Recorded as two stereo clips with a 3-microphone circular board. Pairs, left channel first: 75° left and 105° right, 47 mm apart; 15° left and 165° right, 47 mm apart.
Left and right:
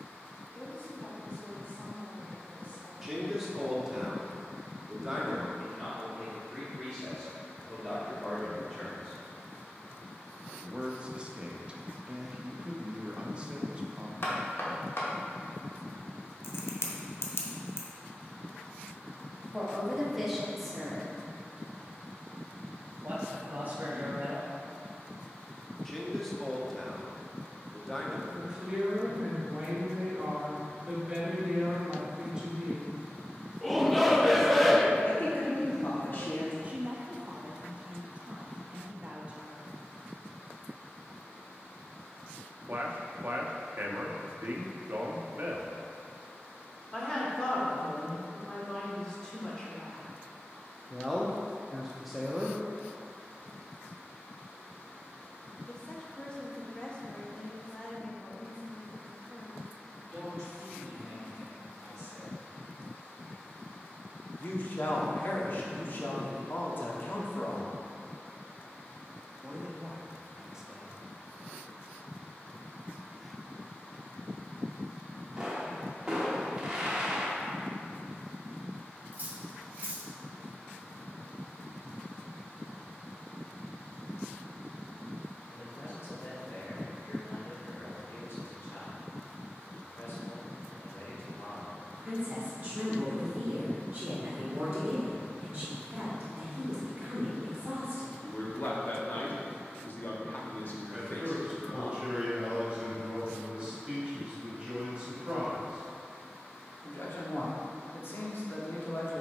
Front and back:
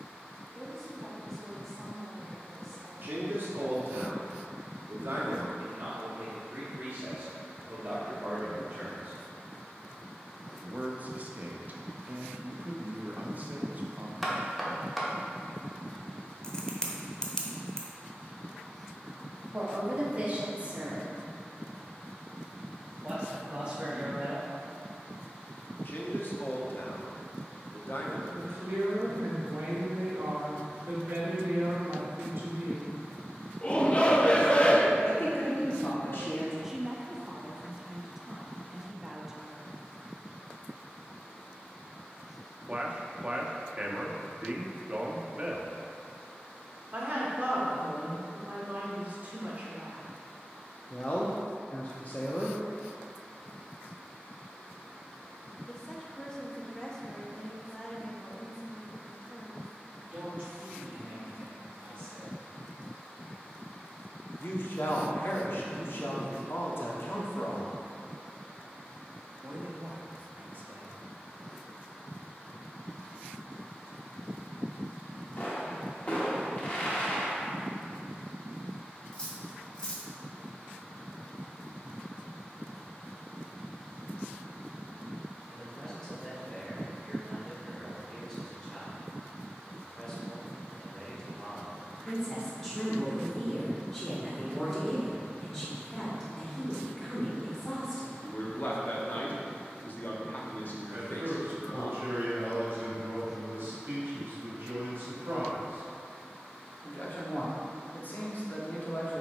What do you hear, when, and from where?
0.6 s a woman speaking: 100° left, 1.3 m
3.0 s a man speaking: 175° left, 1.4 m
5.6 s a man speaking: 150° left, 1.3 m
10.6 s a man speaking: 150° right, 0.7 m
14.2 s knocking: 105° left, 1.1 m
16.4 s a crack: 90° left, 0.8 m
19.5 s a woman speaking: 165° left, 1.2 m
23.0 s a man speaking: 110° right, 1.5 m
25.9 s a man speaking: 5° right, 0.9 m
28.3 s a woman speaking: 170° right, 1.6 m
33.6 s a shout: 15° right, 0.6 m
35.0 s a woman speaking: 40° left, 1.0 m
36.6 s a woman speaking: 95° right, 0.8 m
42.7 s a man speaking: 115° right, 0.8 m
46.9 s a woman speaking: 150° left, 1.7 m
50.9 s a man speaking: 15° right, 0.6 m
55.7 s a woman speaking: 65° left, 0.8 m
60.1 s a man speaking: 145° left, 2 m
64.4 s a man speaking: 40° left, 1.0 m
69.4 s a man speaking: 175° right, 1.0 m
75.4 s a pop: 35° right, 1.3 m
79.1 s cutlery clinking: 55° right, 1.1 m
85.5 s a man speaking: 90° left, 2 m
91.9 s a woman speaking: 45° right, 1.7 m
98.2 s a man speaking: 45° left, 1.1 m
100.9 s a man speaking: 170° right, 1.9 m
106.8 s a man speaking: 55° left, 1.3 m